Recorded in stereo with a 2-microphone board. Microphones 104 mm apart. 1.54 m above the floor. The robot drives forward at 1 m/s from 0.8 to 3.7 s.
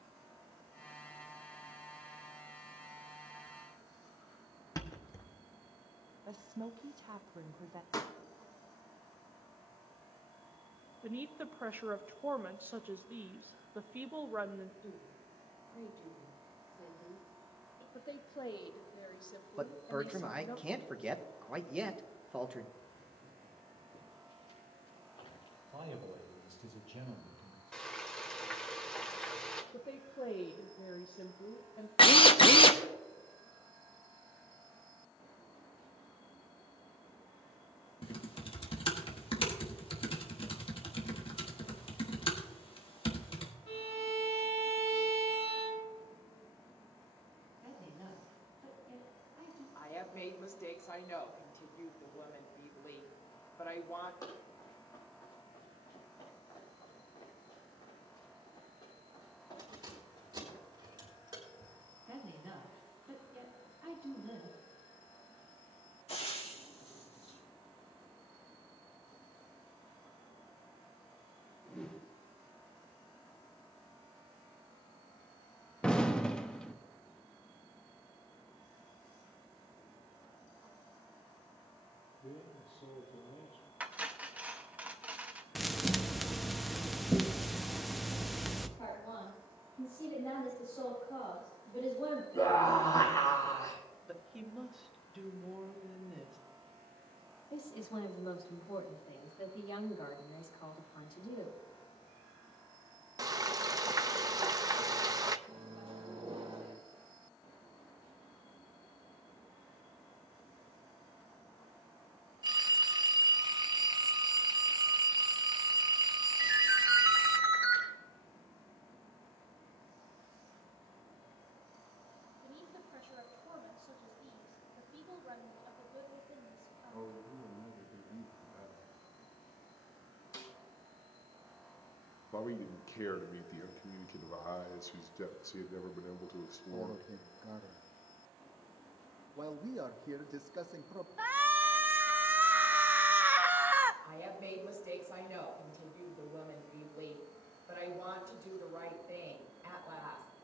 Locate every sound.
4.8 s a thud: 35° left (ahead or behind), 1.0 m
6.3 s a woman speaking: 40° right (ahead or behind), 0.5 m
7.9 s a pop: 35° left (ahead or behind), 0.8 m
11.0 s a woman speaking: 20° right (ahead or behind), 0.7 m
14.8 s a woman speaking: 30° left (ahead or behind), 2.5 m
17.9 s a woman speaking: 45° left (ahead or behind), 1.0 m
19.6 s a man speaking: 10° right (ahead or behind), 1.0 m
22.8 s footsteps: 55° left (ahead or behind), 4.5 m; by 25.6 s 60° left (ahead or behind), 5 m
25.7 s a man speaking: 85° right, 2.5 m
27.7 s frying: 10° left (ahead or behind), 1.4 m
29.7 s a woman speaking: 55° left (ahead or behind), 0.8 m
32.0 s a drill: 55° left (ahead or behind), 0.7 m
38.0 s typing on a keyboard: 60° left (ahead or behind), 1.4 m
43.7 s a violin: 85° left, 2.5 m
47.6 s a woman speaking: 10° right (ahead or behind), 5.5 m
49.8 s a woman speaking: 25° left (ahead or behind), 1.6 m
54.2 s running footsteps: 35° left (ahead or behind), 4.5 m; by 60.6 s 45° left (ahead or behind), 7.5 m
59.6 s keys jangling: 40° right (ahead or behind), 3.5 m
62.1 s a woman speaking: 20° right (ahead or behind), 2.5 m
66.1 s frying: 75° left (ahead or behind), 3.5 m
71.7 s a whoosh: 10° left (ahead or behind), 0.7 m
75.8 s an explosion: 10° left (ahead or behind), 0.9 m
82.2 s a man speaking: 80° left, 3 m
83.8 s cutlery clinking: 15° right (ahead or behind), 1.0 m
85.5 s a thud: centre (ahead or behind), 0.9 m
88.8 s a woman speaking: 30° left (ahead or behind), 5.5 m
92.3 s a scream: 30° left (ahead or behind), 6.5 m
94.1 s a woman speaking: 5° right (ahead or behind), 1.6 m
97.5 s a woman speaking: 60° left (ahead or behind), 2.5 m
103.2 s frying: 35° right (ahead or behind), 0.5 m
105.5 s a microwave: 60° right (ahead or behind), 1.6 m
112.4 s a phone ringing: 45° right (ahead or behind), 0.5 m
116.4 s a ringtone: 30° right (ahead or behind), 5 m
122.4 s a woman speaking: 55° right (ahead or behind), 2.5 m
126.9 s a man speaking: 15° right (ahead or behind), 3 m
130.3 s a snare drum: 35° left (ahead or behind), 1.7 m
132.3 s a man speaking: 30° left (ahead or behind), 0.8 m
136.7 s a man speaking: 40° right (ahead or behind), 0.8 m
141.2 s a shout: 20° right (ahead or behind), 0.7 m
144.0 s a woman speaking: 25° right (ahead or behind), 5.5 m